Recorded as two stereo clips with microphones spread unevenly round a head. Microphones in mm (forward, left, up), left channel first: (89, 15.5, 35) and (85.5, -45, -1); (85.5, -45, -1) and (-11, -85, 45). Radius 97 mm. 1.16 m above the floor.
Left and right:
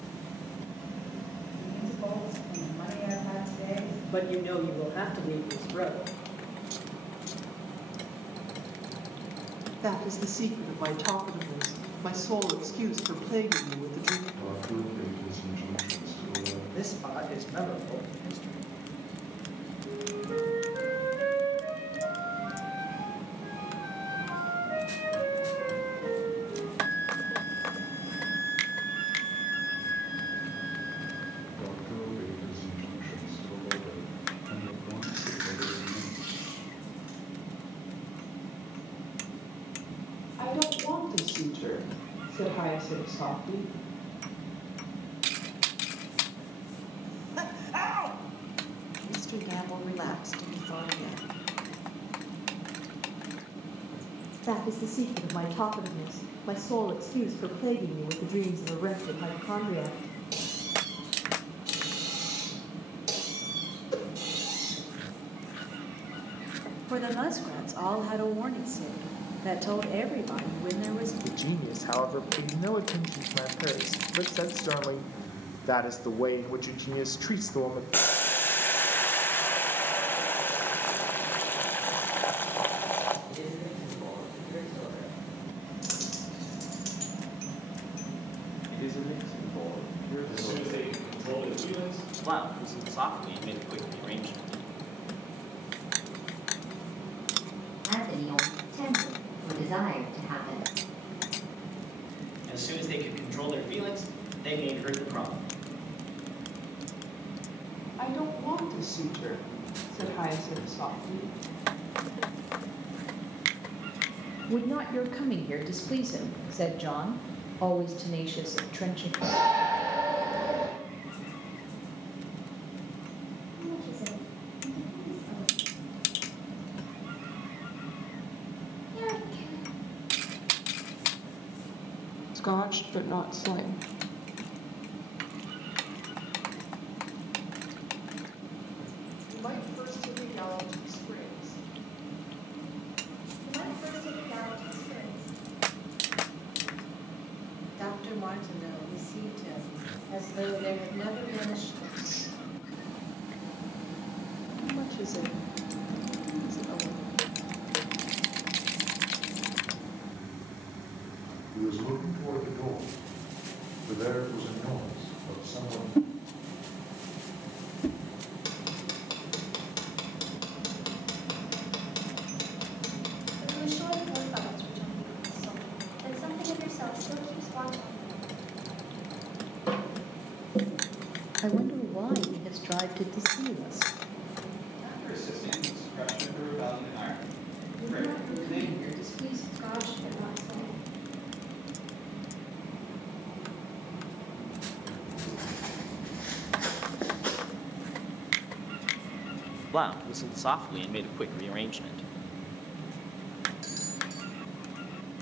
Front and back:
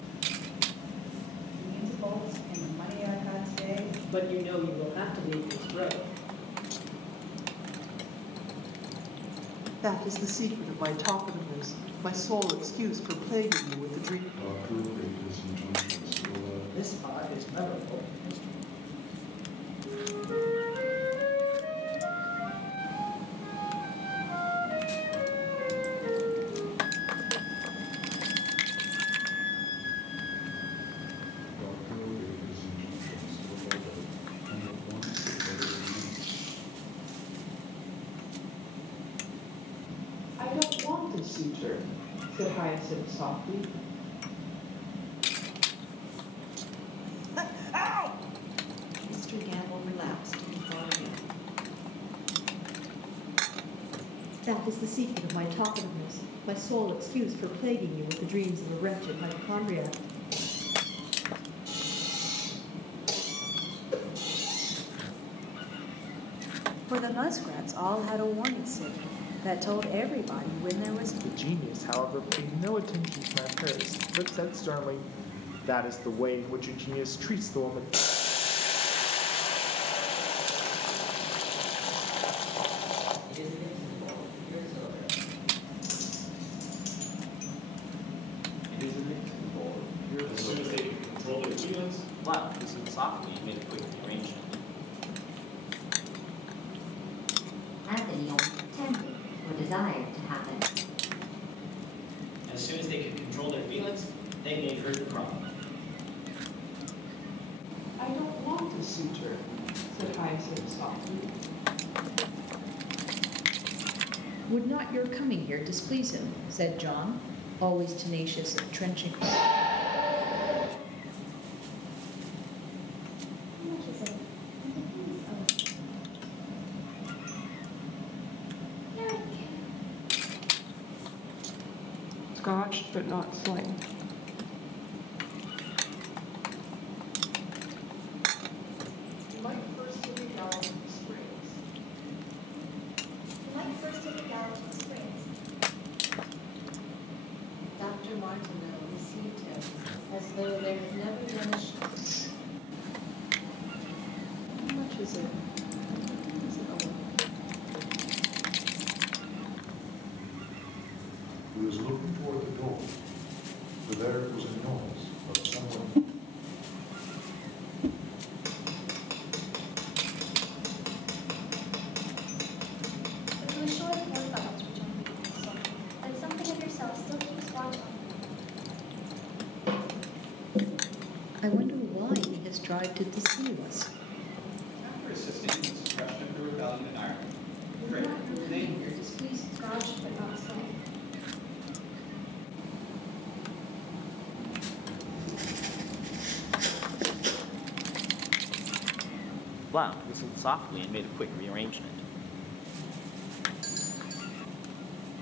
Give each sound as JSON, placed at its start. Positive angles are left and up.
{"t": 1.6, "sound": "a woman speaking", "azimuth_deg": 165, "distance_m": 3.0}
{"t": 4.1, "sound": "a woman speaking", "azimuth_deg": 40, "distance_m": 2.5}
{"t": 9.8, "sound": "a woman speaking", "azimuth_deg": -90, "distance_m": 1.4}
{"t": 14.3, "sound": "a man speaking", "azimuth_deg": -40, "distance_m": 5.5}
{"t": 16.7, "sound": "a man speaking", "azimuth_deg": -5, "distance_m": 3.0}
{"t": 19.9, "sound": "a flute", "azimuth_deg": -115, "distance_m": 3.0}
{"t": 26.8, "sound": "a flute", "azimuth_deg": 40, "distance_m": 1.7}
{"t": 31.5, "sound": "a man speaking", "azimuth_deg": 5, "distance_m": 1.9}
{"t": 35.0, "sound": "a crack", "azimuth_deg": 170, "distance_m": 1.2}
{"t": 40.4, "sound": "a woman speaking", "azimuth_deg": 105, "distance_m": 2.0}
{"t": 47.0, "sound": "laughter", "azimuth_deg": -85, "distance_m": 1.2}
{"t": 49.0, "sound": "a woman speaking", "azimuth_deg": 65, "distance_m": 1.2}
{"t": 54.5, "sound": "a woman speaking", "azimuth_deg": 160, "distance_m": 0.8}
{"t": 60.3, "sound": "a squeak", "azimuth_deg": -105, "distance_m": 3.0}
{"t": 63.9, "sound": "a whoosh", "azimuth_deg": 95, "distance_m": 1.5}
{"t": 66.9, "sound": "a woman speaking", "azimuth_deg": -85, "distance_m": 1.2}
{"t": 71.2, "sound": "a man speaking", "azimuth_deg": 70, "distance_m": 0.6}
{"t": 77.9, "sound": "boiling", "azimuth_deg": 20, "distance_m": 0.6}
{"t": 83.3, "sound": "a man speaking", "azimuth_deg": -170, "distance_m": 5.0}
{"t": 85.8, "sound": "a dropped coin", "azimuth_deg": 10, "distance_m": 2.5}
{"t": 88.7, "sound": "a man speaking", "azimuth_deg": 55, "distance_m": 1.2}
{"t": 90.2, "sound": "a man speaking", "azimuth_deg": -150, "distance_m": 5.0}
{"t": 92.2, "sound": "a man speaking", "azimuth_deg": -25, "distance_m": 2.0}
{"t": 97.9, "sound": "a woman speaking", "azimuth_deg": -40, "distance_m": 3.0}
{"t": 102.5, "sound": "a man speaking", "azimuth_deg": -10, "distance_m": 6.5}
{"t": 108.0, "sound": "a woman speaking", "azimuth_deg": 50, "distance_m": 2.5}
{"t": 114.5, "sound": "a woman speaking", "azimuth_deg": 180, "distance_m": 0.8}
{"t": 119.2, "sound": "a shout", "azimuth_deg": -145, "distance_m": 1.0}
{"t": 123.6, "sound": "a woman speaking", "azimuth_deg": -110, "distance_m": 1.5}
{"t": 128.9, "sound": "a child speaking", "azimuth_deg": 15, "distance_m": 2.5}
{"t": 132.3, "sound": "a woman speaking", "azimuth_deg": 75, "distance_m": 0.6}
{"t": 139.3, "sound": "a woman speaking", "azimuth_deg": 65, "distance_m": 2.0}
{"t": 143.4, "sound": "a woman speaking", "azimuth_deg": -135, "distance_m": 3.0}
{"t": 147.8, "sound": "a woman speaking", "azimuth_deg": -10, "distance_m": 5.5}
{"t": 151.8, "sound": "tearing paper", "azimuth_deg": 165, "distance_m": 2.5}
{"t": 154.6, "sound": "a woman speaking", "azimuth_deg": 65, "distance_m": 1.3}
{"t": 161.5, "sound": "a man speaking", "azimuth_deg": -130, "distance_m": 2.5}
{"t": 165.9, "sound": "a whoosh", "azimuth_deg": -160, "distance_m": 0.7}
{"t": 168.4, "sound": "ticking", "azimuth_deg": 120, "distance_m": 0.7}
{"t": 173.4, "sound": "a woman speaking", "azimuth_deg": -50, "distance_m": 3.5}
{"t": 179.7, "sound": "tapping", "azimuth_deg": 170, "distance_m": 4.5}
{"t": 181.4, "sound": "a woman speaking", "azimuth_deg": -170, "distance_m": 0.7}
{"t": 184.8, "sound": "a man speaking", "azimuth_deg": -170, "distance_m": 3.5}
{"t": 187.8, "sound": "a woman speaking", "azimuth_deg": -120, "distance_m": 2.5}
{"t": 189.5, "sound": "a woman speaking", "azimuth_deg": -95, "distance_m": 3.5}
{"t": 195.0, "sound": "writing", "azimuth_deg": 175, "distance_m": 0.6}
{"t": 199.7, "sound": "a man speaking", "azimuth_deg": -25, "distance_m": 0.5}
{"t": 203.6, "sound": "a bell", "azimuth_deg": -110, "distance_m": 4.5}